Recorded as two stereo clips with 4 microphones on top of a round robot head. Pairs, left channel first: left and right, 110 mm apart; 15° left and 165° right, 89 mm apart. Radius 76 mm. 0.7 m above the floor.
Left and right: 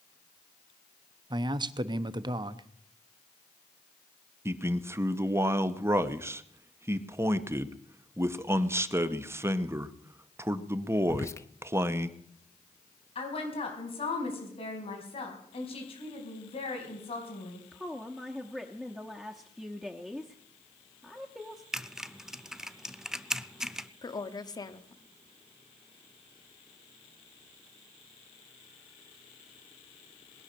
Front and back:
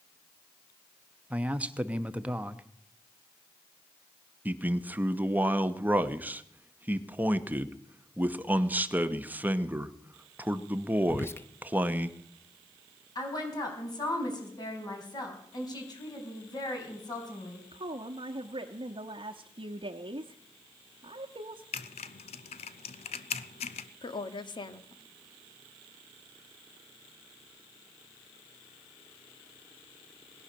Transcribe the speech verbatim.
I asked the name of the dog. Peeping through the wild rice, he pointed with unsteady finger toward the boy playing. I went up and saw Missus Bering myself, and she treated me very insultingly. Poem I have written in the last few days. I feel... Per order of Santa Claus.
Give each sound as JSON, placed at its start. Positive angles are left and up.
{"t": 1.3, "sound": "a man speaking", "azimuth_deg": -100, "distance_m": 0.8}
{"t": 4.5, "sound": "a man speaking", "azimuth_deg": -120, "distance_m": 0.8}
{"t": 11.1, "sound": "whispering", "azimuth_deg": 50, "distance_m": 0.6}
{"t": 13.2, "sound": "a woman speaking", "azimuth_deg": 55, "distance_m": 4.5}
{"t": 17.7, "sound": "a woman speaking", "azimuth_deg": -175, "distance_m": 1.0}
{"t": 21.7, "sound": "typing on a keyboard", "azimuth_deg": -5, "distance_m": 0.5}
{"t": 24.0, "sound": "a woman speaking", "azimuth_deg": 40, "distance_m": 1.2}